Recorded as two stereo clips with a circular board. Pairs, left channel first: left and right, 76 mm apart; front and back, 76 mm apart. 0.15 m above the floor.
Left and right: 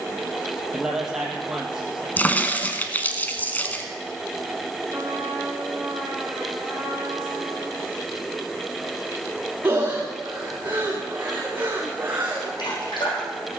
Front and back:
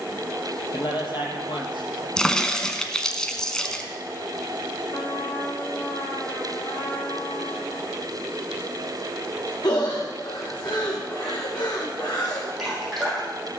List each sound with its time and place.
0.7 s a man speaking: 5° right, 4 m
2.2 s a crack: 65° left, 1.6 m
4.9 s a trumpet: 20° right, 6.5 m
9.6 s breathing: 25° right, 5 m
12.6 s dripping: 90° left, 7 m